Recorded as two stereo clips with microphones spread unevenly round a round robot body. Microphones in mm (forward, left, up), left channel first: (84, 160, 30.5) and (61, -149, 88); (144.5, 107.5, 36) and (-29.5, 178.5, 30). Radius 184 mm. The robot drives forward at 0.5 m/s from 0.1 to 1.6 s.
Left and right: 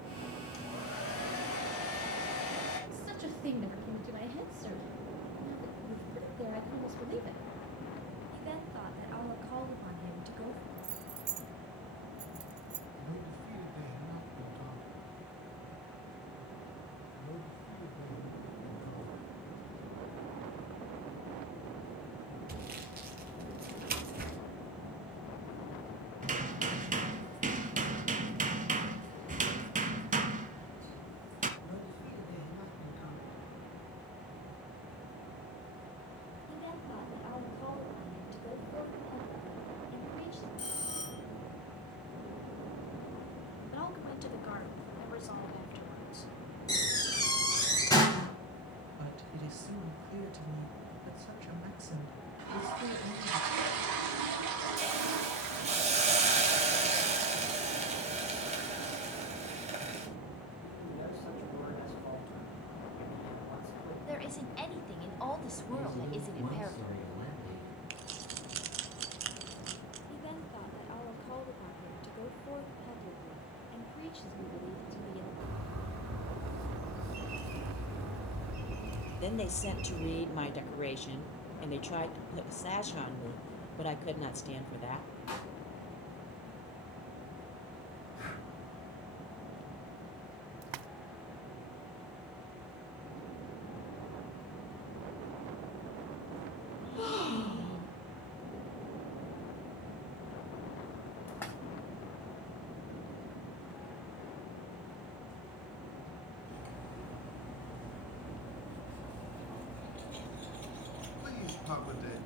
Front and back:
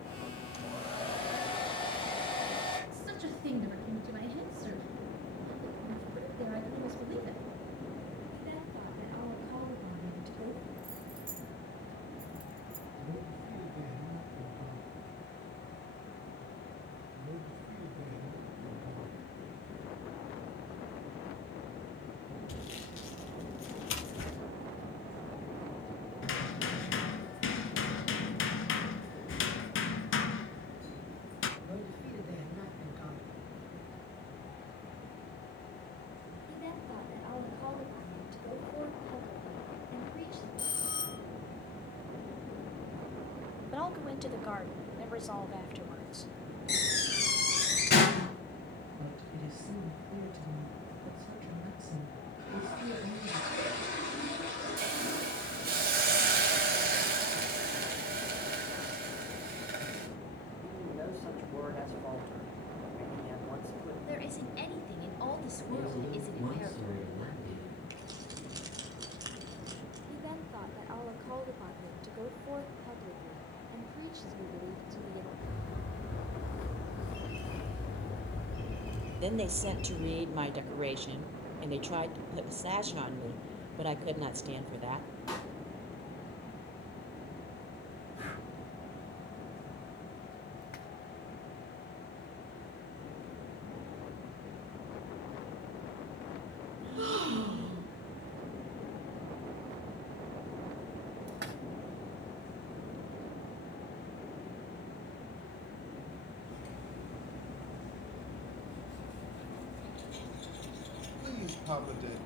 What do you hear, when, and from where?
0.5 s a hair dryer: 35° left, 5 m; by 2.8 s 40° left, 4.5 m
2.9 s a woman speaking: 165° right, 2.5 m
8.3 s a woman speaking: 150° right, 2.5 m
10.8 s keys jangling: 150° right, 1.0 m
13.0 s a man speaking: 145° right, 3.5 m
17.1 s a man speaking: 135° left, 2.0 m
22.5 s sawing: 35° right, 3.5 m
26.2 s hammering: 25° right, 1.9 m
31.6 s a man speaking: 60° left, 7 m
36.5 s a woman speaking: 15° left, 9 m
40.6 s a bell: 45° left, 6.5 m
43.7 s a woman speaking: 65° left, 2.5 m
46.7 s a door slam: 10° left, 5 m
49.0 s a woman speaking: 145° right, 3 m
52.4 s a toilet flushing: 85° right, 3.5 m
54.8 s a hiss: 170° right, 2.5 m
60.6 s a man speaking: 55° left, 7 m
64.1 s a woman speaking: straight ahead, 2.5 m
65.7 s a man speaking: 20° left, 6.5 m
67.9 s keys jangling: 140° right, 1.1 m
70.1 s a woman speaking: 110° left, 1.4 m
75.4 s a bird: 60° right, 4.5 m
79.2 s a woman speaking: 125° left, 1.3 m
85.3 s a pop: 50° left, 9.5 m
88.2 s breathing: 35° left, 9 m
90.6 s a splash: 70° right, 0.6 m
96.8 s a gasp: 160° left, 3 m
101.3 s a splash: 160° left, 3 m
106.4 s cutlery clinking: straight ahead, 6 m
111.2 s a man speaking: 105° left, 3 m